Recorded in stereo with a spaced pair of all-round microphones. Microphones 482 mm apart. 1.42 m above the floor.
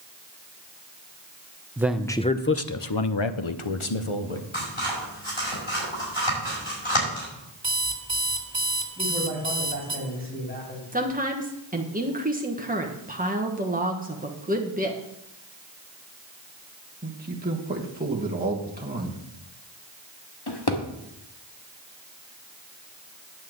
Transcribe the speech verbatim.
Then she heard footsteps running rapidly toward Smith Oldwick. These were by far the best men in the city of Athens. Sometimes an increasing current piled the logs up a good bit. We keep them quite full of it all the time.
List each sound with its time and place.
1.8 s a man speaking: 5° right (ahead or behind), 0.9 m; by 4.4 s 80° left, 1.3 m
4.5 s scissors: 75° left (ahead or behind), 6 m
7.6 s an alarm clock: 65° right (ahead or behind), 1.9 m
9.0 s a man speaking: 20° left (ahead or behind), 3.5 m
10.9 s a woman speaking: 15° right (ahead or behind), 1.2 m
17.0 s a man speaking: 20° right (ahead or behind), 1.4 m
20.5 s a drawer: 50° left (ahead or behind), 1.3 m